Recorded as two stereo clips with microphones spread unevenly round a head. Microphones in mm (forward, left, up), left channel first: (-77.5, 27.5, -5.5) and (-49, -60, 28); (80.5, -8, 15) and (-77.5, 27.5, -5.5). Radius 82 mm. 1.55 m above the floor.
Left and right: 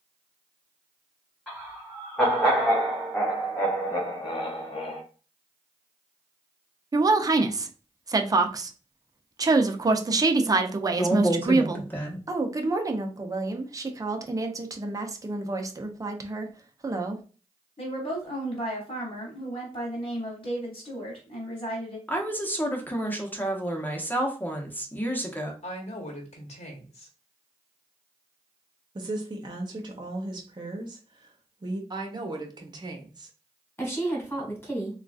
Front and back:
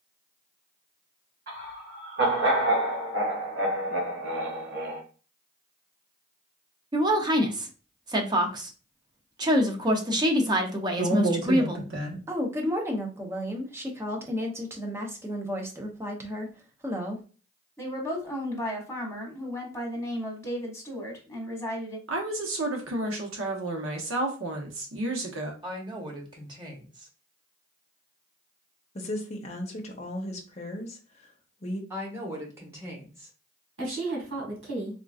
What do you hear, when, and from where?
1.5 s laughter: 160° right, 1.9 m; by 5.0 s 125° left, 0.7 m
6.9 s a woman speaking: 125° right, 0.6 m
11.0 s a woman speaking: straight behind, 1.1 m
12.3 s a woman speaking: 115° right, 0.7 m
17.8 s a woman speaking: 70° left, 0.9 m
22.1 s a woman speaking: straight behind, 1.0 m
25.6 s a woman speaking: 100° left, 1.1 m
28.9 s a woman speaking: 55° right, 0.8 m
31.9 s a woman speaking: 120° right, 1.1 m
33.8 s a woman speaking: 170° left, 1.5 m